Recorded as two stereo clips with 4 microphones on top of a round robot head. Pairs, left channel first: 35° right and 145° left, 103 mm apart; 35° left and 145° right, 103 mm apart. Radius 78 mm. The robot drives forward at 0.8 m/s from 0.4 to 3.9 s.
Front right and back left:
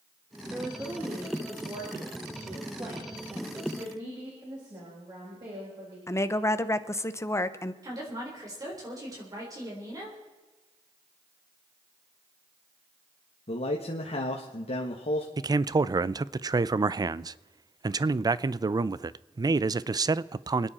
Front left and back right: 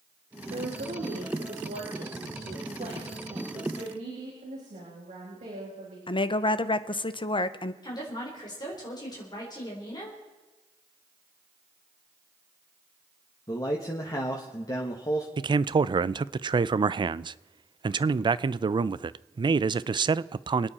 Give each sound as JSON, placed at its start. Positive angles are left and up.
{"t": 0.5, "sound": "a woman speaking", "azimuth_deg": -145, "distance_m": 2.5}
{"t": 6.1, "sound": "a woman speaking", "azimuth_deg": 20, "distance_m": 1.0}
{"t": 7.8, "sound": "a woman speaking", "azimuth_deg": 85, "distance_m": 4.0}
{"t": 13.5, "sound": "a man speaking", "azimuth_deg": -25, "distance_m": 1.5}
{"t": 15.4, "sound": "a man speaking", "azimuth_deg": -175, "distance_m": 0.5}